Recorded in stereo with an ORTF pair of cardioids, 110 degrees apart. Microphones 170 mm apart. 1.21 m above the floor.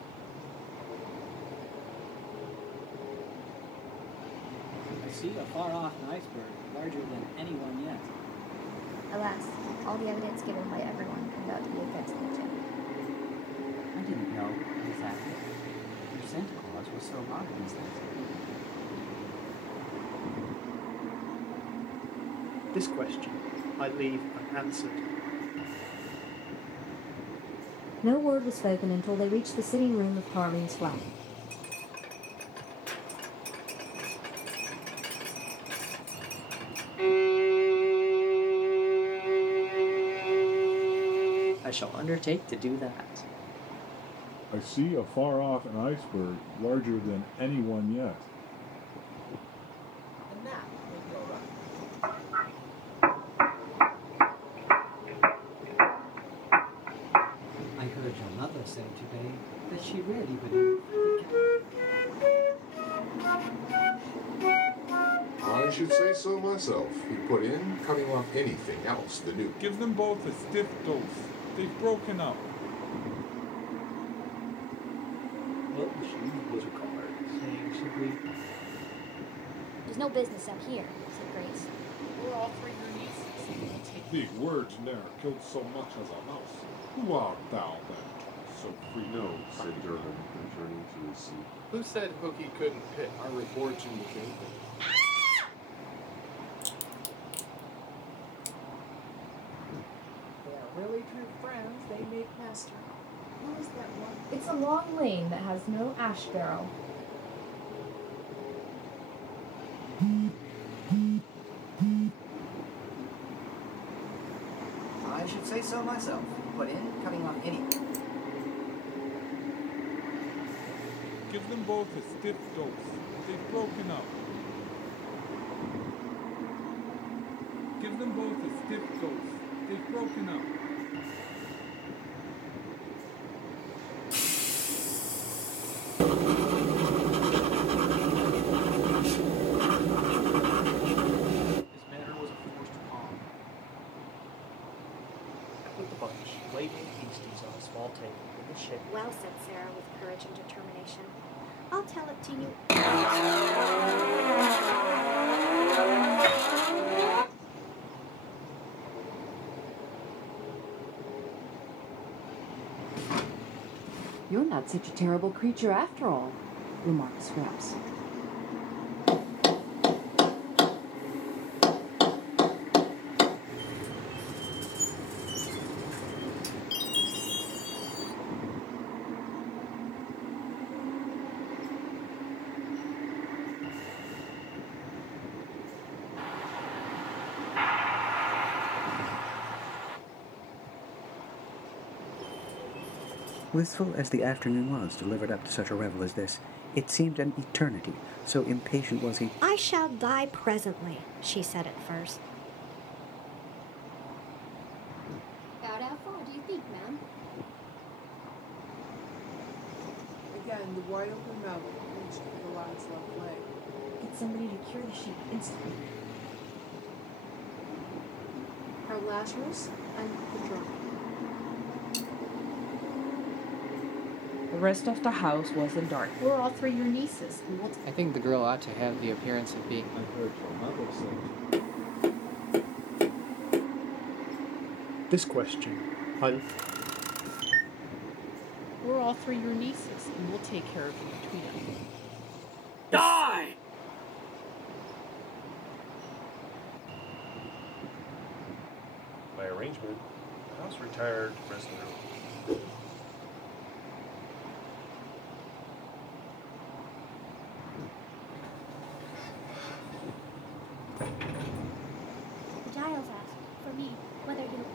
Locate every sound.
5.0 s a man speaking: 5° right, 4.5 m
9.1 s a woman speaking: 20° right, 1.3 m
13.9 s a man speaking: 5° right, 3.5 m
22.7 s a man speaking: 5° right, 1.4 m
28.0 s a woman speaking: 20° left, 0.7 m
31.5 s cutlery clinking: 10° left, 2.5 m
37.0 s a violin: 5° left, 1.8 m
41.6 s a man speaking: 5° left, 1.4 m
44.5 s a man speaking: 35° left, 0.8 m
50.3 s a man speaking: 10° left, 5 m
52.0 s hammering: 25° right, 1.7 m
57.8 s a man speaking: 10° right, 3.5 m
60.5 s a flute: 70° left, 0.7 m
65.4 s a man speaking: 25° left, 3 m
69.6 s a man speaking: 45° left, 1.3 m
75.7 s a man speaking: 10° right, 2.5 m
79.9 s a woman speaking: 25° right, 0.7 m
82.2 s a woman speaking: straight ahead, 3 m
84.1 s a man speaking: 40° left, 1.1 m
89.0 s a man speaking: 10° left, 1.3 m
91.7 s a man speaking: 10° right, 1.6 m
93.2 s a man speaking: 5° right, 1.2 m
94.8 s a scream: 35° right, 1.2 m
96.6 s a crack: 15° left, 0.8 m
100.5 s a woman speaking: 35° right, 0.9 m
102.3 s a woman speaking: 15° left, 5 m
104.3 s a woman speaking: 20° right, 1.3 m
110.0 s a phone buzzing: 55° right, 0.6 m
115.0 s a man speaking: 10° left, 5 m
117.7 s scissors: 20° right, 0.7 m
121.3 s a man speaking: 45° left, 0.5 m
127.8 s a man speaking: 10° right, 4.5 m
134.1 s a hiss: 60° left, 2.0 m
136.0 s writing: 40° right, 0.6 m
141.7 s a man speaking: 5° left, 4.5 m
145.7 s a man speaking: 10° right, 1.9 m
148.9 s a woman speaking: 5° left, 2.5 m
152.7 s a zipper: 15° left, 1.9 m
156.2 s a piano: 20° left, 3.5 m
162.9 s a drawer: 55° left, 1.4 m
164.3 s a woman speaking: 35° right, 0.5 m
169.1 s a thud: 35° left, 1.6 m
173.5 s a squeak: 20° right, 2.5 m
176.7 s a chime: 50° left, 1.0 m
186.2 s an explosion: 5° right, 4 m
192.1 s a squeak: 10° left, 4.5 m
193.5 s a man speaking: 15° left, 0.5 m
199.4 s a woman speaking: 45° right, 0.6 m
205.6 s a woman speaking: 20° right, 2.5 m
210.3 s a woman speaking: 20° left, 1.9 m
214.0 s a woman speaking: 5° right, 1.8 m
218.9 s a woman speaking: 15° left, 2 m
221.9 s a dropped coin: 20° left, 2.5 m
224.5 s a woman speaking: 5° left, 0.8 m
226.2 s a woman speaking: 15° left, 1.5 m
227.9 s a man speaking: 30° right, 0.5 m
229.9 s a man speaking: 40° left, 1.3 m
231.5 s tapping: 10° left, 2.0 m
235.1 s a man speaking: 30° right, 0.7 m
236.5 s a camera shutter: 55° right, 0.6 m
238.8 s a woman speaking: 40° left, 0.6 m
242.9 s a shout: 10° right, 0.9 m
249.3 s a man speaking: straight ahead, 2.5 m
252.5 s a whoosh: 15° left, 3.5 m
258.3 s a sliding door: 5° left, 4 m
262.6 s a woman speaking: 20° right, 1.6 m